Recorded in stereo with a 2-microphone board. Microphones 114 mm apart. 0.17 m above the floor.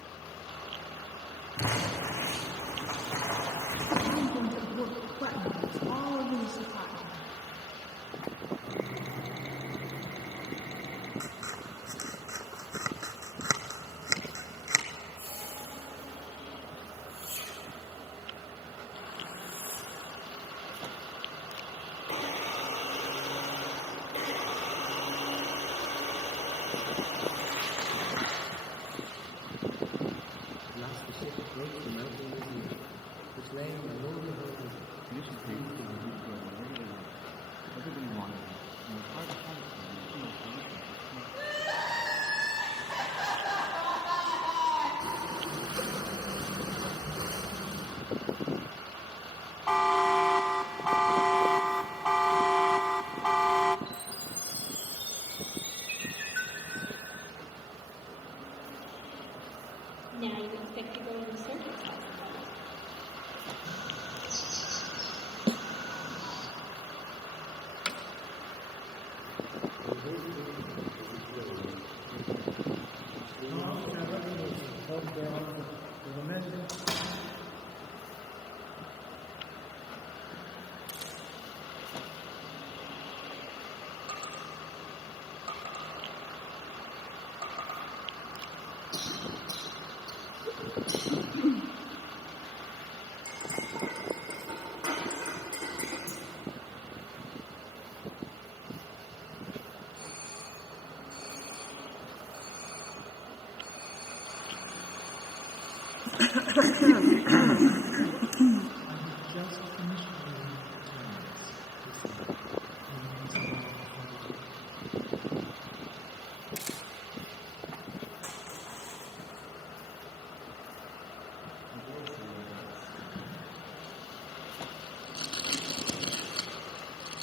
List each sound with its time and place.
1.6 s crumpling: 25° left (ahead or behind), 5 m
4.0 s a woman speaking: 45° left (ahead or behind), 1.9 m
8.6 s typing on a keyboard: 75° left (ahead or behind), 4 m
11.2 s scissors: 30° right (ahead or behind), 1.0 m
15.2 s a whoosh: 55° right (ahead or behind), 3.5 m
22.0 s a blender: 80° left, 7.5 m
27.4 s crumpling: 20° right (ahead or behind), 9 m
30.7 s a man speaking: 40° left (ahead or behind), 1.8 m
35.1 s a man speaking: 10° right (ahead or behind), 1.1 m
41.3 s crying: 5° right (ahead or behind), 4.5 m
45.0 s breathing: 40° right (ahead or behind), 1.9 m
49.7 s a buzzer: 5° right (ahead or behind), 0.5 m
53.9 s a chime: 15° right (ahead or behind), 1.8 m
60.1 s a woman speaking: 70° right (ahead or behind), 4 m
63.6 s a bird: 70° left (ahead or behind), 3 m
65.5 s a snare drum: 55° right (ahead or behind), 0.6 m
67.8 s hammering: 10° right (ahead or behind), 1.5 m
69.8 s a man speaking: 65° right (ahead or behind), 4 m
73.5 s a man speaking: 20° left (ahead or behind), 3 m
76.7 s a door slam: 5° left (ahead or behind), 5.5 m
80.9 s a camera shutter: 45° left (ahead or behind), 4 m
84.1 s a dropped coin: 55° right (ahead or behind), 4.5 m
88.9 s a cough: 35° right (ahead or behind), 3.5 m
91.1 s throat clearing: 65° left (ahead or behind), 0.7 m
93.2 s cutlery clinking: 40° right (ahead or behind), 5.5 m
96.1 s a clunk: 65° right (ahead or behind), 3 m
100.0 s a doorbell: 50° left (ahead or behind), 6.5 m
106.1 s throat clearing: 25° left (ahead or behind), 0.8 m
108.9 s a woman speaking: 45° right (ahead or behind), 2.5 m
113.3 s a piano: 60° left (ahead or behind), 1.4 m
116.5 s a camera shutter: centre (ahead or behind), 3.5 m
118.2 s crushing: 20° right (ahead or behind), 3 m
121.7 s a man speaking: 65° right (ahead or behind), 4.5 m
123.2 s tape being pulled: 50° left (ahead or behind), 1.9 m